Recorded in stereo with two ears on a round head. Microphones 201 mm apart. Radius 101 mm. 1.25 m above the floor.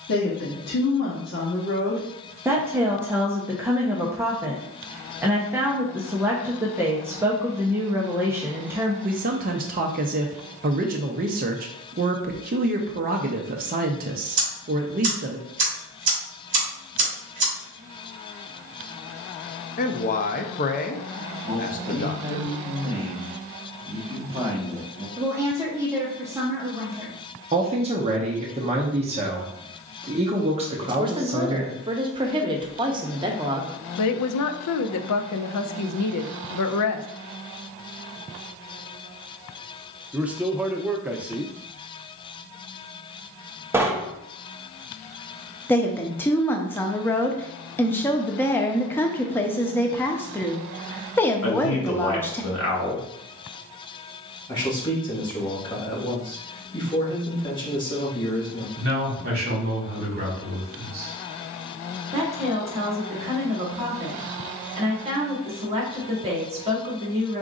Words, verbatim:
They had been two months on the road. That tale tells of the coming of a prophet, and I found that the select of the faith spoke of the new revelation in terms. We sometimes talk as if original research were a peculiar prerogative of scientists, or at least of. And why, pray? Asked the doctor. We'll answer either for summer or winter. All things are ready if the mind be so. The eagle looks the clouds asunder. For it is prohibited twice in the Decalogue. But it was not food that Buck and the Huskies needed, but rest. You are still hard at work, I see. They had been two months on the road and showed the bear in the country places they passed through. They avoided the large town. An owl. I shall speak to Mister Walcott at once, before his intention to settle here is known. Now I shall know how to grapple with this. That tale tells of the coming of a prophet, and I found that the select of the faith spoke of the new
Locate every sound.
0.1 s a woman speaking: 55° left (ahead or behind), 1.1 m
2.5 s a woman speaking: 10° right (ahead or behind), 0.8 m
9.0 s a man speaking: 40° right (ahead or behind), 0.5 m
14.4 s ticking: 35° right (ahead or behind), 2.5 m
19.8 s a man speaking: 35° left (ahead or behind), 0.5 m
21.4 s a man speaking: 20° right (ahead or behind), 1.7 m
25.2 s a woman speaking: 15° right (ahead or behind), 1.0 m
27.5 s a man speaking: 25° right (ahead or behind), 0.7 m
30.8 s a woman speaking: 20° right (ahead or behind), 0.7 m
34.0 s a woman speaking: 85° left, 0.6 m
40.1 s a man speaking: 5° right (ahead or behind), 0.6 m
43.7 s knocking: 10° right (ahead or behind), 0.7 m
45.7 s a woman speaking: 10° left (ahead or behind), 0.6 m
51.4 s a man speaking: 70° left (ahead or behind), 1.8 m
54.5 s a man speaking: 20° left (ahead or behind), 1.6 m
58.8 s a man speaking: 45° right (ahead or behind), 2 m
62.1 s a woman speaking: 30° right (ahead or behind), 1.9 m